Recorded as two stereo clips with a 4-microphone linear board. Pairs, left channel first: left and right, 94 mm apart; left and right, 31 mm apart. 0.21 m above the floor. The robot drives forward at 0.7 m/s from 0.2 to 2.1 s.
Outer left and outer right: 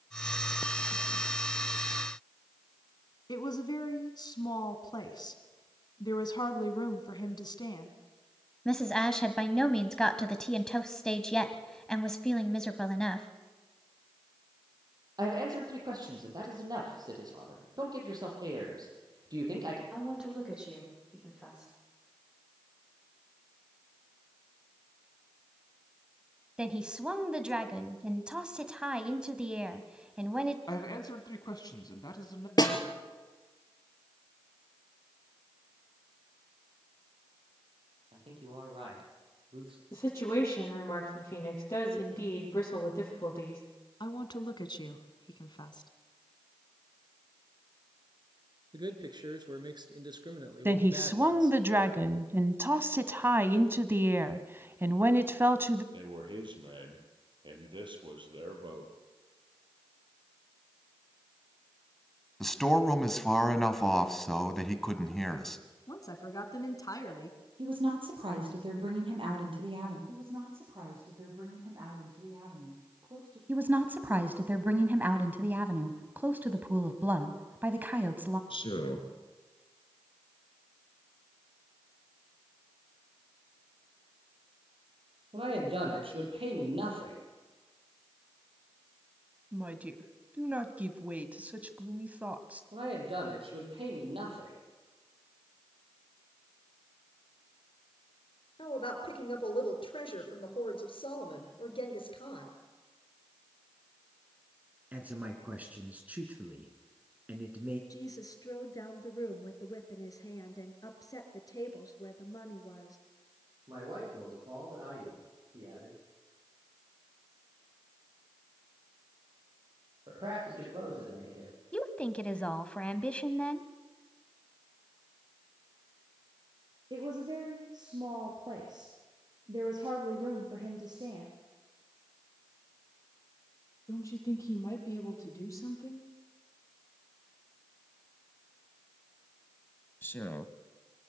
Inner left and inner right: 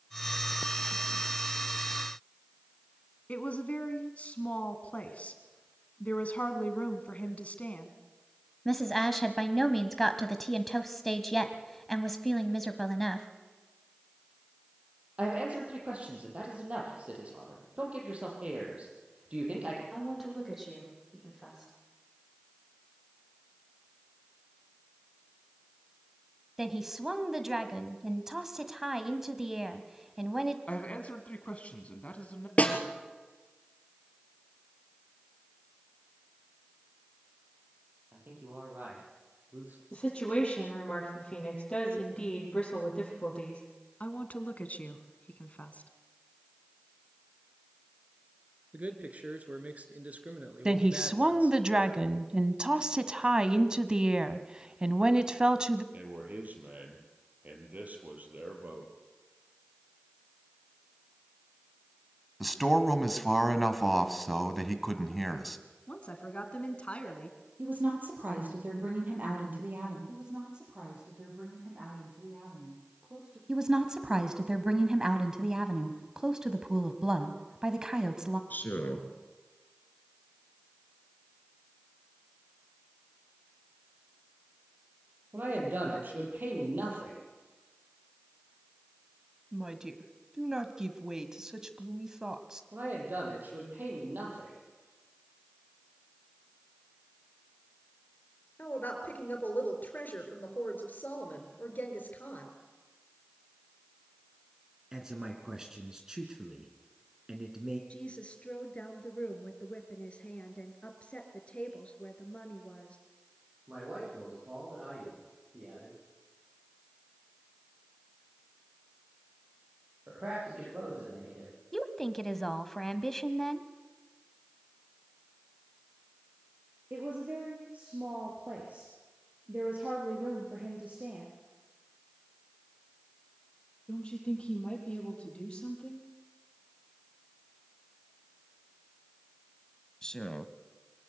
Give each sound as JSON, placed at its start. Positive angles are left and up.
{"t": 3.3, "sound": "a woman speaking", "side_deg": 50, "distance_m": 2.0}
{"t": 8.7, "sound": "a woman speaking", "side_deg": 5, "distance_m": 1.0}
{"t": 15.2, "sound": "a man speaking", "side_deg": -45, "distance_m": 6.5}
{"t": 19.9, "sound": "a woman speaking", "side_deg": -10, "distance_m": 9.0}
{"t": 26.6, "sound": "a woman speaking", "side_deg": -10, "distance_m": 1.4}
{"t": 30.7, "sound": "a man speaking", "side_deg": 45, "distance_m": 1.9}
{"t": 32.6, "sound": "a snare drum", "side_deg": 45, "distance_m": 2.0}
{"t": 38.1, "sound": "a man speaking", "side_deg": -70, "distance_m": 7.5}
{"t": 39.9, "sound": "a woman speaking", "side_deg": 30, "distance_m": 5.0}
{"t": 44.0, "sound": "a woman speaking", "side_deg": 50, "distance_m": 1.7}
{"t": 48.7, "sound": "a man speaking", "side_deg": -50, "distance_m": 2.5}
{"t": 50.6, "sound": "a woman speaking", "side_deg": -25, "distance_m": 1.2}
{"t": 55.9, "sound": "a man speaking", "side_deg": -60, "distance_m": 4.0}
{"t": 62.4, "sound": "a man speaking", "side_deg": 5, "distance_m": 1.7}
{"t": 65.9, "sound": "a woman speaking", "side_deg": 40, "distance_m": 2.5}
{"t": 67.6, "sound": "a woman speaking", "side_deg": -65, "distance_m": 5.5}
{"t": 70.1, "sound": "a woman speaking", "side_deg": -45, "distance_m": 6.5}
{"t": 73.5, "sound": "a woman speaking", "side_deg": -20, "distance_m": 1.3}
{"t": 78.5, "sound": "a man speaking", "side_deg": 65, "distance_m": 3.0}
{"t": 85.3, "sound": "a man speaking", "side_deg": -75, "distance_m": 6.5}
{"t": 89.5, "sound": "a woman speaking", "side_deg": -15, "distance_m": 1.3}
{"t": 92.7, "sound": "a man speaking", "side_deg": -75, "distance_m": 8.0}
{"t": 98.6, "sound": "a woman speaking", "side_deg": 65, "distance_m": 4.0}
{"t": 104.9, "sound": "a man speaking", "side_deg": -15, "distance_m": 2.5}
{"t": 107.9, "sound": "a woman speaking", "side_deg": 40, "distance_m": 3.0}
{"t": 113.7, "sound": "a man speaking", "side_deg": -50, "distance_m": 9.5}
{"t": 120.1, "sound": "a man speaking", "side_deg": -55, "distance_m": 9.5}
{"t": 121.7, "sound": "a woman speaking", "side_deg": 10, "distance_m": 1.0}
{"t": 126.9, "sound": "a woman speaking", "side_deg": -45, "distance_m": 4.0}
{"t": 133.9, "sound": "a woman speaking", "side_deg": 30, "distance_m": 6.0}
{"t": 140.0, "sound": "a man speaking", "side_deg": 20, "distance_m": 1.0}